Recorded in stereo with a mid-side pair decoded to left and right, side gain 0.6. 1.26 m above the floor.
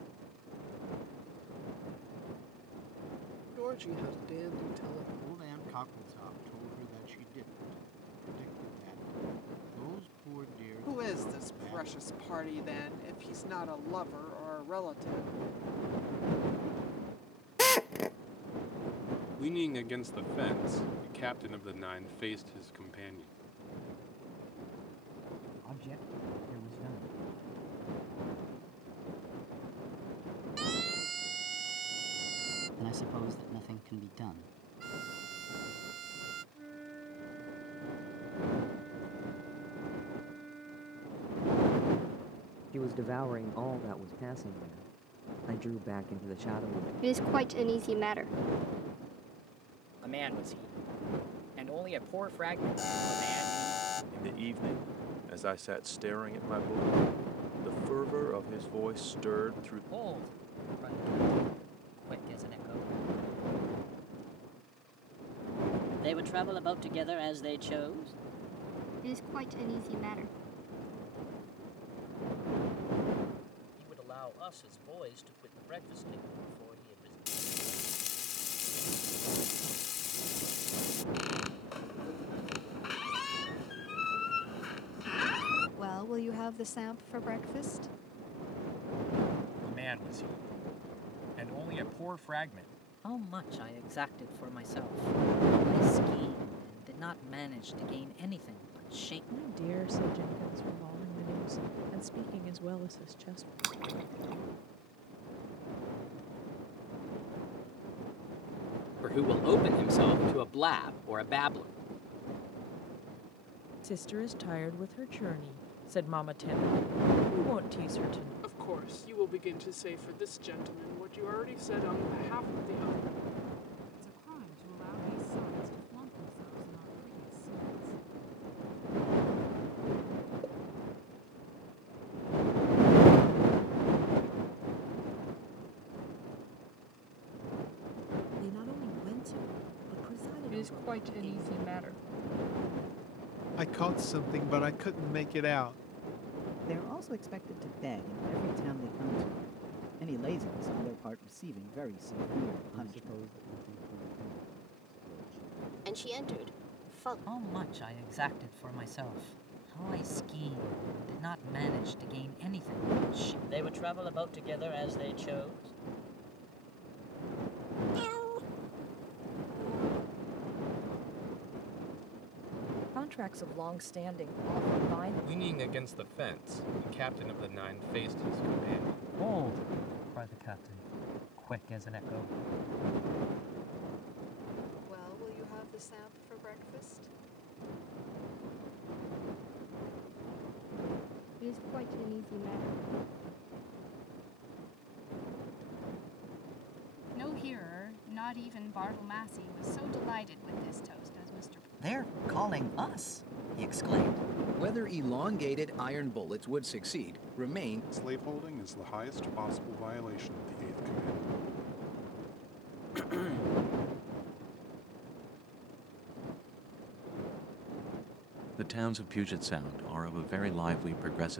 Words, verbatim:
Georgie has dandy telephone. Old Aunt Cockletop told her that she didn't, predicted that those poor dear... Who is this precious party, then, if he's not a lover or a relative? Leaning against the fence, the captain of the nine faced his companion. Object, there was none. Then I suppose that nothing can be done. He was devouring all that was passing there. I drew back into the shadow. It is quite an easy matter. A man was he, and only a poor fragment of a man he... In the evening, as I sat staring at my book, the fervor of his voice stirred through... Hold! Quick as an echo. They would travel about together as they chose? It is quite an easy matter. He would allow us as boys to quit the breakfast table before he had risen. Well, will you have the samp for breakfast? A man was he, and only a poor fragment. How much I exacted for myself. I schemed and did not manage to gain anything but shame. Oh dear, said Jenkins, revolving the news, and speaking as well as his chest. Or who will open himself to a blab or a babbler. Sister is tired with her journey, said Mama tenderly. We won't tease her tonight. Of course, you will begin to say for this gentleman what you already said on behalf of the other. It's a crime to allow these sons to flaunt themselves in our previous sins. They not only went to, but presided. It is quite an easy matter. I caught something, but I couldn't make it out. They are also expected to beg in every town they come to. Any laziness on their part receiving very severe punishment. And she entered. Fuck. How much I exacted for myself. How I schemed and did not manage to gain anything. She they would travel about together as they chose. Contracts of long standing often bind. Leaning against the fence, the captain of the nine faced his companion. Hold! Cried the captain, quick as an echo. Well, will you have the samp for breakfast? It is quite an easy matter. No hearer, not even Bartle Massey, was so delighted with this toast as Mister They're calling us, he exclaimed. Whether elongated iron bullets would succeed remained. Slaveholding is the highest possible violation of the Eighth Commandment. The towns of Puget Sound are of a very lively, progressive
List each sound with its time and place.
3.6 s a woman speaking: 70° right
5.2 s a man speaking: 70° right
10.9 s a woman speaking: 50° left
17.6 s a drill: 15° left
19.4 s a man speaking: 20° left
25.6 s a man speaking: 25° right
30.6 s a siren: 30° right
32.8 s a man speaking: 65° right
34.8 s a violin: 45° right
36.5 s a flute: 15° right
42.7 s a man speaking: 10° right
47.0 s a woman speaking: 30° right
50.0 s a man speaking: 60° right
52.8 s a buzzer: 45° left
54.1 s a man speaking: 45° right
59.9 s a man speaking: 65° right
66.0 s a man speaking: 60° right
69.0 s a woman speaking: 35° right
73.8 s a man speaking: 55° left
77.3 s frying: 55° left
81.1 s a squeak: 35° left
85.8 s a woman speaking: 55° left
89.7 s a man speaking: 5° right
93.0 s a man speaking: 35° left
99.3 s a woman speaking: 70° right
103.6 s a splash: 40° right
109.0 s a man speaking: 60° left
113.8 s a woman speaking: 55° left
118.4 s a woman speaking: 70° left
124.0 s a woman speaking: 60° right
130.4 s a pop: 10° right
138.4 s a woman speaking: 50° right
140.5 s a woman speaking: 25° right
143.6 s a man speaking: 55° left
146.7 s a man speaking: straight ahead
152.7 s a man speaking: 50° right
155.8 s a woman speaking: straight ahead
157.3 s a man speaking: 15° right
163.4 s a man speaking: 10° left
167.9 s a cat meowing: 70° right
172.9 s a woman speaking: 40° right
175.2 s a man speaking: 55° right
179.2 s a man speaking: 40° left
184.9 s a woman speaking: 60° left
191.4 s a woman speaking: 60° left
197.2 s a woman speaking: 50° left
201.8 s a man speaking: straight ahead
204.6 s a man speaking: 5° right
207.9 s a man speaking: 35° left
212.9 s throat clearing: 20° left
218.6 s a man speaking: 10° right